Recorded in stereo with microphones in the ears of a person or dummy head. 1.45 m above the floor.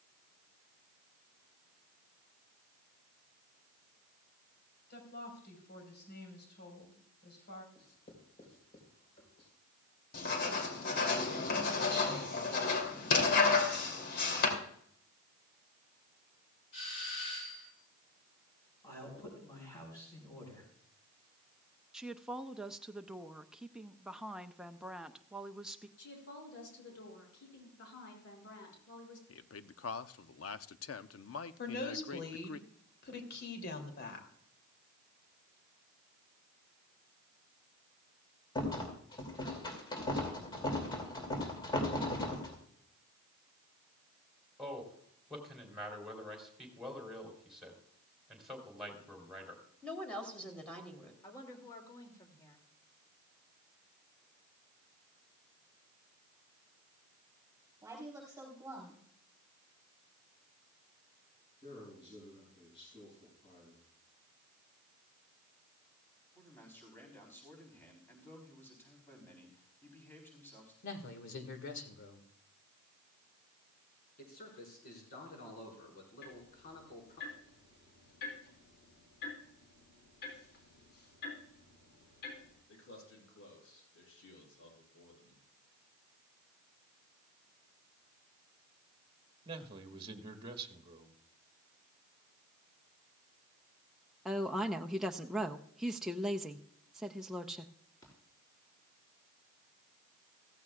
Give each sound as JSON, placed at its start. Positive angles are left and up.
{"t": 4.9, "sound": "a woman speaking", "side_deg": 55, "distance_m": 4.5}
{"t": 7.8, "sound": "writing", "side_deg": 35, "distance_m": 4.0}
{"t": 10.1, "sound": "writing", "side_deg": 55, "distance_m": 3.0}
{"t": 16.7, "sound": "a doorbell", "side_deg": 40, "distance_m": 8.5}
{"t": 18.8, "sound": "a man speaking", "side_deg": 20, "distance_m": 4.5}
{"t": 21.9, "sound": "a woman speaking", "side_deg": -5, "distance_m": 0.6}
{"t": 26.0, "sound": "a woman speaking", "side_deg": 70, "distance_m": 6.5}
{"t": 29.3, "sound": "a man speaking", "side_deg": 70, "distance_m": 0.7}
{"t": 31.6, "sound": "a woman speaking", "side_deg": 60, "distance_m": 3.0}
{"t": 38.5, "sound": "a rattle", "side_deg": 25, "distance_m": 2.5}
{"t": 44.6, "sound": "a man speaking", "side_deg": 0, "distance_m": 3.5}
{"t": 49.8, "sound": "a woman speaking", "side_deg": 10, "distance_m": 3.0}
{"t": 51.2, "sound": "a woman speaking", "side_deg": 25, "distance_m": 2.5}
{"t": 57.8, "sound": "a woman speaking", "side_deg": -20, "distance_m": 4.0}
{"t": 61.6, "sound": "a man speaking", "side_deg": 35, "distance_m": 6.5}
{"t": 66.3, "sound": "a man speaking", "side_deg": 10, "distance_m": 4.0}
{"t": 70.8, "sound": "a man speaking", "side_deg": 65, "distance_m": 1.9}
{"t": 74.2, "sound": "a man speaking", "side_deg": 45, "distance_m": 5.0}
{"t": 76.2, "sound": "ticking", "side_deg": 60, "distance_m": 4.5}
{"t": 82.7, "sound": "a man speaking", "side_deg": 75, "distance_m": 7.0}
{"t": 89.5, "sound": "a man speaking", "side_deg": -25, "distance_m": 1.3}
{"t": 94.2, "sound": "a woman speaking", "side_deg": 0, "distance_m": 0.7}
{"t": 98.0, "sound": "a splash", "side_deg": 20, "distance_m": 5.5}